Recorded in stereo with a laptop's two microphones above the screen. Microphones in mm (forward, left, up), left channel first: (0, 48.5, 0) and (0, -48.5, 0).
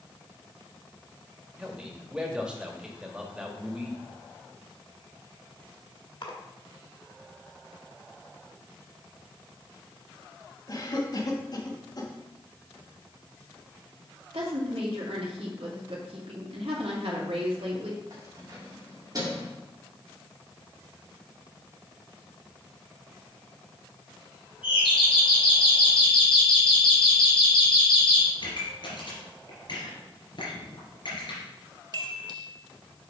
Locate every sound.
1.6 s a man speaking: 10° right (ahead or behind), 1.7 m
6.2 s a splash: 60° left (ahead or behind), 1.6 m
10.7 s a cough: 45° left (ahead or behind), 1.6 m
14.3 s a woman speaking: 75° right (ahead or behind), 2 m
18.1 s keys jangling: 40° right (ahead or behind), 1.6 m
24.6 s a doorbell: 70° left (ahead or behind), 3 m
28.4 s a pop: 55° left (ahead or behind), 3 m
31.9 s a chime: 50° right (ahead or behind), 1.0 m